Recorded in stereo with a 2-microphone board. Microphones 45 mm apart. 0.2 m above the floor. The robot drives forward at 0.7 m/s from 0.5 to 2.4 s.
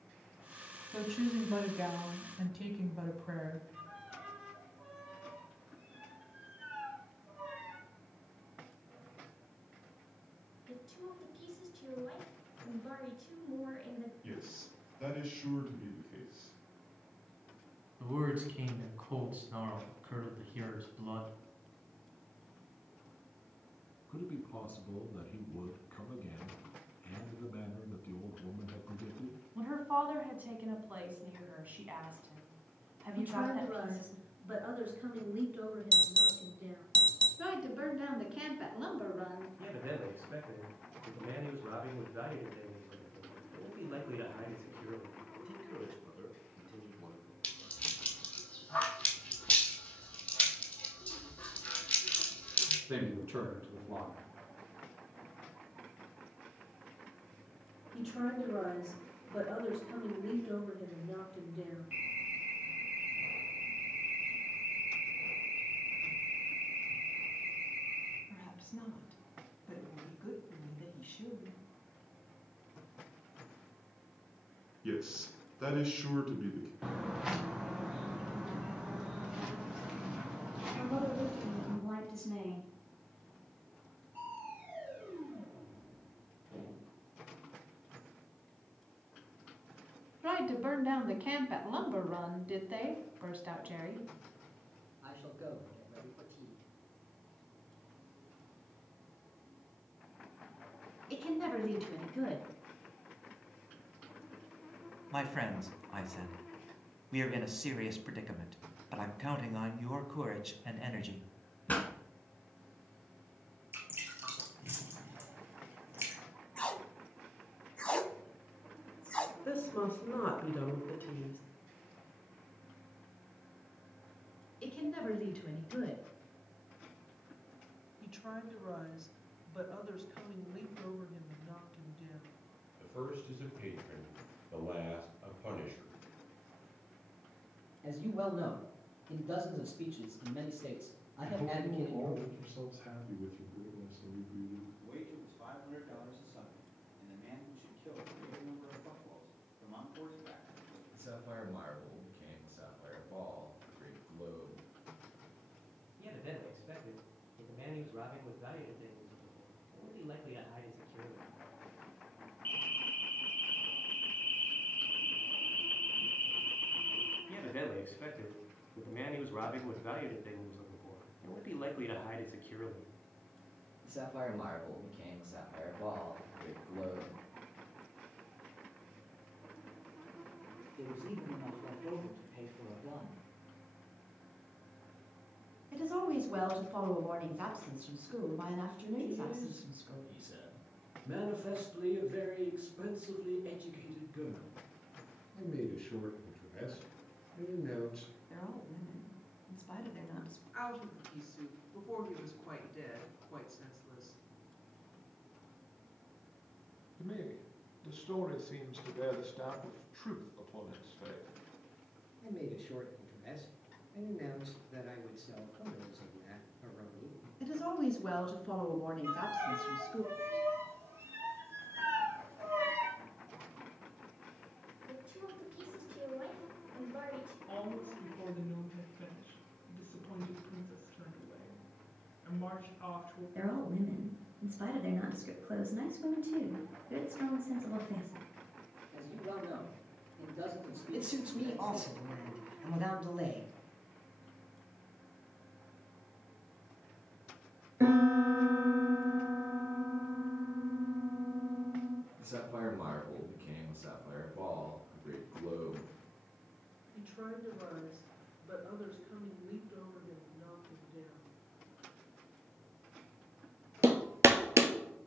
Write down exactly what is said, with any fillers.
Though choosing but a gown, and taking but a prayer, Get two of the pieces to your wife, and bury two more in the... Yes, that is sure to be the case. The words came in a cold snarl that curdled the hearer's blood. Could it be possible that he would come again, and in the manner that the old woman had predicted? When her father had taken a place near her, she asked him, "Have you got that piece?" But others coming leaped over him and knocked him down. Tried to burn down the camp at Lumber Run. He evidently expected it. If the man he was robbing was valued as anything for the family, they won't be likely to hide it securely. Take courage, brother, continued one of them. Then he returned to the flock. He tried to rise, but others coming leaped over him and knocked him down. Perhaps not, but it will be good for me that he should. Yes, that is sure to be the case. Her mother looked at him in blank dismay. Tried to burn down the camp at Lumber Run, did they? Burst out Jerry. I shall go and get ready for tea. It can never lead to any good. My friends, I said, we are in a serious predicament, but I'm counting on your courage and energy. This must not be done with the teas. It can never lead to any good. He tried to rise, but others coming leaped over him and knocked him down. The first is a patron, the last a punisher. As you well know, in dozens of speeches in many states, I have I advocated... You all make yourselves happy with your goodness and your beauty. The wager was five hundred dollars a Sunday, and the man who should kill a greater number of buffaloes from on horseback was... The sapphire marble became the sapphire ball, the great globe. He evidently expected, if the man he was robbing was valued as anything for the family, they won't be likely to hide it securely. He evidently expected, if the man he was robbing was valued as anything he was looking for, they won't be likely to hide it securely. The sapphire marble became the sapphire ball, the great globe. There was even enough left over to pay for a gun. It is always well to follow a morning's absence from school by an afternoon's absence from school, he said. Manifestly a very expensively educated girl. I made a short address and announced... They're all women, in spite of their nuts. Out of the pea soup, before he was quite dead, quite senseless. To me, the story seems to bear the stamp of truth upon its face. I made a short address and announced that I would sell photos of macaroni. It is always well to follow a morning's absence from school. Give two of the pieces to your wife and bury two. Almost before the note had finished, the disappointed princess turned away and marched off toward... They're all women, in spite of their nondescript clothes. Nice women too. Good, strong, sensible faces. As you well know, in dozens of speeches... It suits me also to land, and without delay. The sapphire marble became a sapphire ball, a great globe. He tried to rise, but others coming leaped over him and knocked him down.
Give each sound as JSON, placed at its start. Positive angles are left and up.
{"t": 0.9, "sound": "a woman speaking", "side_deg": -5, "distance_m": 1.3}
{"t": 3.7, "sound": "a violin", "side_deg": -15, "distance_m": 2.5}
{"t": 10.7, "sound": "a woman speaking", "side_deg": 0, "distance_m": 2.5}
{"t": 14.2, "sound": "a man speaking", "side_deg": -15, "distance_m": 4.0}
{"t": 18.0, "sound": "a man speaking", "side_deg": -35, "distance_m": 1.6}
{"t": 24.1, "sound": "a man speaking", "side_deg": 40, "distance_m": 1.8}
{"t": 29.6, "sound": "a woman speaking", "side_deg": -35, "distance_m": 1.5}
{"t": 33.2, "sound": "a woman speaking", "side_deg": -40, "distance_m": 1.9}
{"t": 35.9, "sound": "an alarm", "side_deg": 25, "distance_m": 0.9}
{"t": 37.4, "sound": "a woman speaking", "side_deg": -15, "distance_m": 2.5}
{"t": 39.6, "sound": "a man speaking", "side_deg": -50, "distance_m": 1.9}
{"t": 45.5, "sound": "a man speaking", "side_deg": -20, "distance_m": 1.5}
{"t": 47.4, "sound": "a rattle", "side_deg": 30, "distance_m": 1.2}
{"t": 52.9, "sound": "a man speaking", "side_deg": -55, "distance_m": 2.0}
{"t": 57.9, "sound": "a woman speaking", "side_deg": -5, "distance_m": 3.5}
{"t": 61.9, "sound": "an alarm", "side_deg": -30, "distance_m": 2.0}
{"t": 68.3, "sound": "a woman speaking", "side_deg": 35, "distance_m": 1.2}
{"t": 74.8, "sound": "a man speaking", "side_deg": -15, "distance_m": 1.6}
{"t": 76.8, "sound": "footsteps", "side_deg": -10, "distance_m": 1.1}
{"t": 80.8, "sound": "a woman speaking", "side_deg": 5, "distance_m": 3.5}
{"t": 84.1, "sound": "crushing", "side_deg": -40, "distance_m": 3.5}
{"t": 90.2, "sound": "a woman speaking", "side_deg": -35, "distance_m": 1.3}
{"t": 95.0, "sound": "a man speaking", "side_deg": -50, "distance_m": 2.5}
{"t": 101.1, "sound": "a woman speaking", "side_deg": -5, "distance_m": 2.5}
{"t": 105.1, "sound": "a man speaking", "side_deg": -5, "distance_m": 1.0}
{"t": 111.7, "sound": "a pop", "side_deg": 30, "distance_m": 1.7}
{"t": 113.7, "sound": "dripping", "side_deg": -50, "distance_m": 1.8}
{"t": 116.6, "sound": "tape being pulled", "side_deg": 25, "distance_m": 0.6}
{"t": 119.5, "sound": "a woman speaking", "side_deg": 45, "distance_m": 1.8}
{"t": 124.6, "sound": "a woman speaking", "side_deg": 15, "distance_m": 2.0}
{"t": 128.0, "sound": "a woman speaking", "side_deg": -10, "distance_m": 1.0}
{"t": 132.8, "sound": "a man speaking", "side_deg": -35, "distance_m": 3.5}
{"t": 137.8, "sound": "a man speaking", "side_deg": -30, "distance_m": 1.6}
{"t": 141.2, "sound": "a man speaking", "side_deg": -35, "distance_m": 4.0}
{"t": 144.8, "sound": "a man speaking", "side_deg": -40, "distance_m": 4.0}
{"t": 150.9, "sound": "a man speaking", "side_deg": -60, "distance_m": 3.0}
{"t": 156.0, "sound": "a man speaking", "side_deg": -50, "distance_m": 1.9}
{"t": 162.4, "sound": "an alarm", "side_deg": 45, "distance_m": 1.0}
{"t": 167.3, "sound": "a man speaking", "side_deg": 40, "distance_m": 1.2}
{"t": 173.8, "sound": "a man speaking", "side_deg": -20, "distance_m": 3.5}
{"t": 180.8, "sound": "a man speaking", "side_deg": -35, "distance_m": 4.0}
{"t": 185.7, "sound": "a woman speaking", "side_deg": -35, "distance_m": 2.0}
{"t": 189.0, "sound": "a man speaking", "side_deg": -30, "distance_m": 3.5}
{"t": 195.3, "sound": "a man speaking", "side_deg": 10, "distance_m": 3.0}
{"t": 198.3, "sound": "a woman speaking", "side_deg": 30, "distance_m": 1.4}
{"t": 200.5, "sound": "a woman speaking", "side_deg": 0, "distance_m": 2.5}
{"t": 207.0, "sound": "a man speaking", "side_deg": 15, "distance_m": 1.0}
{"t": 212.2, "sound": "a man speaking", "side_deg": 0, "distance_m": 2.5}
{"t": 217.4, "sound": "a woman speaking", "side_deg": 15, "distance_m": 1.9}
{"t": 219.0, "sound": "a violin", "side_deg": -65, "distance_m": 1.1}
{"t": 224.9, "sound": "a woman speaking", "side_deg": -25, "distance_m": 3.0}
{"t": 227.5, "sound": "a woman speaking", "side_deg": 45, "distance_m": 1.9}
{"t": 233.3, "sound": "a woman speaking", "side_deg": -45, "distance_m": 3.0}
{"t": 238.9, "sound": "a man speaking", "side_deg": -60, "distance_m": 2.5}
{"t": 240.9, "sound": "a man speaking", "side_deg": -25, "distance_m": 1.6}
{"t": 247.8, "sound": "a piano", "side_deg": -65, "distance_m": 1.4}
{"t": 252.2, "sound": "a man speaking", "side_deg": -50, "distance_m": 2.0}
{"t": 256.9, "sound": "a woman speaking", "side_deg": -30, "distance_m": 3.0}
{"t": 263.8, "sound": "hammering", "side_deg": -80, "distance_m": 0.9}